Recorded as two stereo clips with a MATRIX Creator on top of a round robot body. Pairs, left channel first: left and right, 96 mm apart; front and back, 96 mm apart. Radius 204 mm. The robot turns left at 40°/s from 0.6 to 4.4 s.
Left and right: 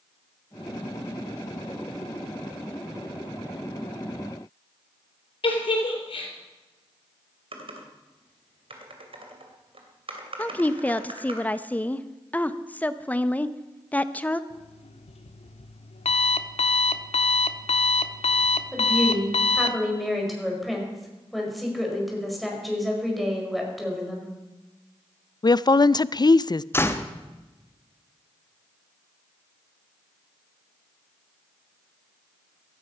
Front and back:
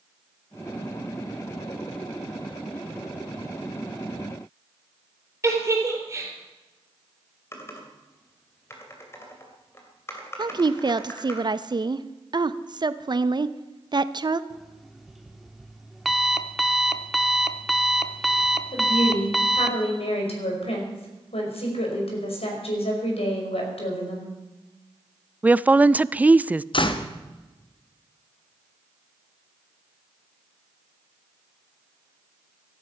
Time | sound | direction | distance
5.4 | a giggle | 115° left | 3.5 m
7.5 | typing on a keyboard | 65° right | 2.5 m
10.4 | a woman speaking | 160° left | 0.9 m
14.5 | an alarm clock | 90° left | 0.9 m
18.7 | a woman speaking | straight ahead | 5 m
25.4 | a woman speaking | 110° left | 0.6 m
26.7 | a door slam | 25° left | 1.3 m